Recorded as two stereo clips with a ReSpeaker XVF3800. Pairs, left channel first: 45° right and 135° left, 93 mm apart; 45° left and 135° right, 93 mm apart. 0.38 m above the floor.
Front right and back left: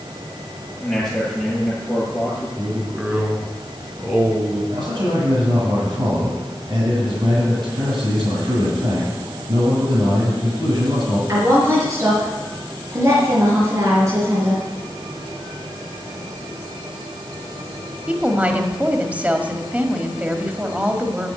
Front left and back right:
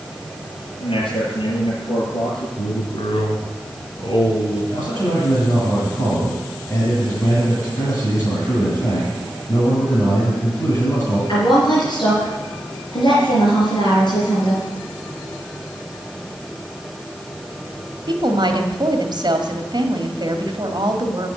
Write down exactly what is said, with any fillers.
Next afternoon at four o'clock. Little girl. Oh. Now, such an argument is not hard to follow, and if its grand expressities are true in fact, no one will deny the conclusion must hold. And one pint of stock, and let's give him a half an hour until tender. People might employ themselves in the family affair before all the work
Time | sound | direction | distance
0.8 | a man speaking | 40° left | 7 m
2.6 | a man speaking | 60° left | 4 m
4.7 | a man speaking | 95° left | 8 m
11.3 | a woman speaking | 80° left | 5.5 m
18.1 | a woman speaking | 155° right | 1.8 m